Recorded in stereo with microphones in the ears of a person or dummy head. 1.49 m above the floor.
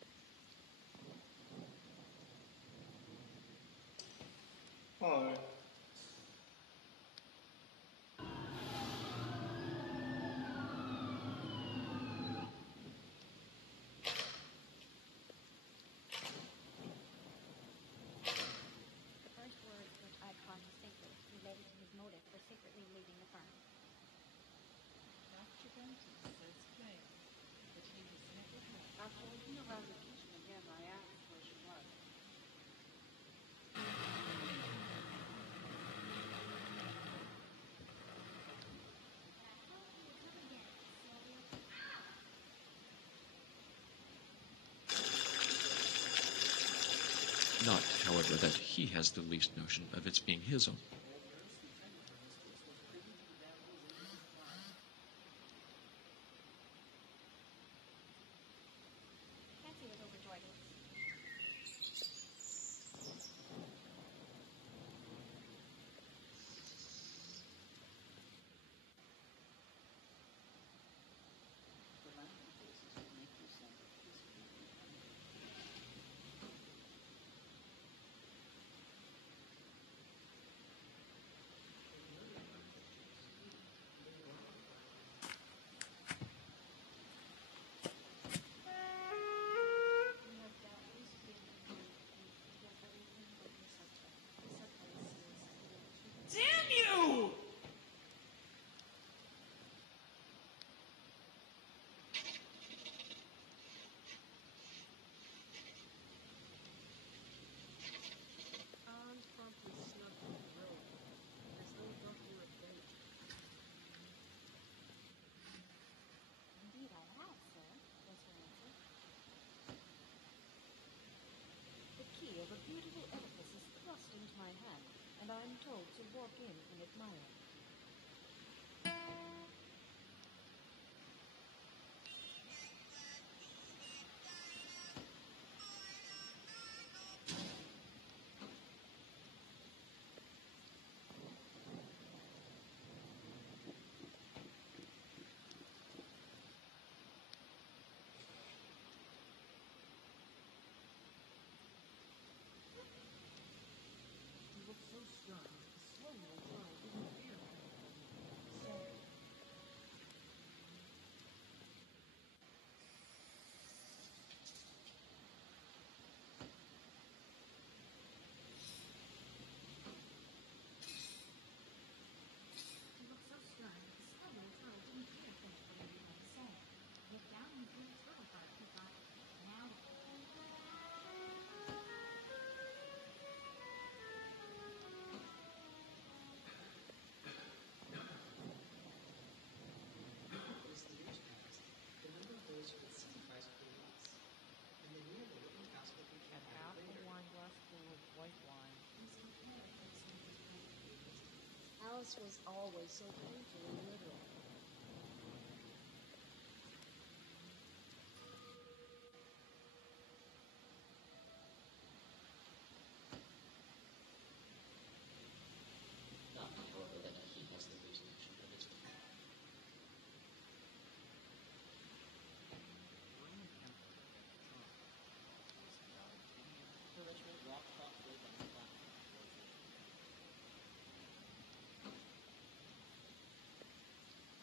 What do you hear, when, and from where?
4.0 s laughter: 45° left (ahead or behind), 0.9 m; by 5.5 s 70° left (ahead or behind), 2.5 m
6.0 s a chime: 20° right (ahead or behind), 9.5 m
8.2 s a siren: 10° left (ahead or behind), 5 m; by 12.5 s 10° right (ahead or behind), 3 m
12.6 s a camera shutter: centre (ahead or behind), 5.5 m
19.2 s a woman speaking: 15° left (ahead or behind), 1.4 m
25.3 s a woman speaking: 50° right (ahead or behind), 2.5 m
29.0 s a woman speaking: 10° left (ahead or behind), 4 m
33.8 s a drill: 65° left (ahead or behind), 4.5 m
39.4 s a woman speaking: 45° right (ahead or behind), 3.5 m
41.7 s a shout: 5° right (ahead or behind), 8 m
44.9 s boiling: 60° left (ahead or behind), 0.8 m
47.6 s a man speaking: 55° left (ahead or behind), 0.7 m
50.9 s a man speaking: 55° right (ahead or behind), 4.5 m
53.8 s a phone buzzing: 70° left (ahead or behind), 1.4 m
59.6 s a woman speaking: centre (ahead or behind), 2.5 m
60.9 s a bird: 15° right (ahead or behind), 2.5 m
66.3 s a rattle: 60° right (ahead or behind), 2 m
71.9 s a man speaking: 15° left (ahead or behind), 3 m
75.2 s a drawer: 80° left, 7.5 m
81.9 s a man speaking: 85° left, 7 m
85.2 s tearing paper: 45° left (ahead or behind), 0.9 m
88.7 s a flute: 55° left (ahead or behind), 0.8 m
90.2 s a woman speaking: 20° right (ahead or behind), 4 m
96.3 s a shout: 50° left (ahead or behind), 0.9 m
102.1 s writing: 40° right (ahead or behind), 0.9 m
108.9 s a woman speaking: 70° right (ahead or behind), 0.6 m
113.2 s a squeak: 75° right (ahead or behind), 2.5 m
116.5 s a woman speaking: 20° left (ahead or behind), 1.3 m
122.0 s a woman speaking: 25° left (ahead or behind), 1.4 m
128.8 s a guitar: 20° left (ahead or behind), 1.2 m
132.1 s singing: 70° right (ahead or behind), 0.8 m
137.3 s a door slam: 65° right (ahead or behind), 8.5 m
143.7 s tapping: 5° right (ahead or behind), 1.2 m
148.0 s a drawer: 15° left (ahead or behind), 7.5 m
152.7 s a gasp: 25° right (ahead or behind), 2 m
154.5 s a woman speaking: 20° right (ahead or behind), 1.7 m
158.6 s a piano: 60° right (ahead or behind), 8 m
162.8 s a running tap: 70° right (ahead or behind), 6.5 m
168.5 s dishes clattering: 65° left (ahead or behind), 6.5 m
173.0 s a woman speaking: 75° right (ahead or behind), 1.4 m
179.8 s a flute: 70° left (ahead or behind), 6.5 m
186.4 s a cough: 70° left (ahead or behind), 7.5 m
190.6 s a man speaking: 60° right (ahead or behind), 5.5 m
196.3 s a woman speaking: 15° left (ahead or behind), 1.1 m
199.0 s a woman speaking: 85° right, 7 m
201.8 s a woman speaking: 20° right (ahead or behind), 1.2 m
208.2 s a clink: 75° right (ahead or behind), 6 m
211.1 s a piano: 85° left, 8 m
216.3 s a man speaking: 30° right (ahead or behind), 6.5 m
218.8 s a thud: 60° right (ahead or behind), 4 m
223.1 s a man speaking: 40° left (ahead or behind), 1.3 m
227.0 s a man speaking: 30° right (ahead or behind), 1.7 m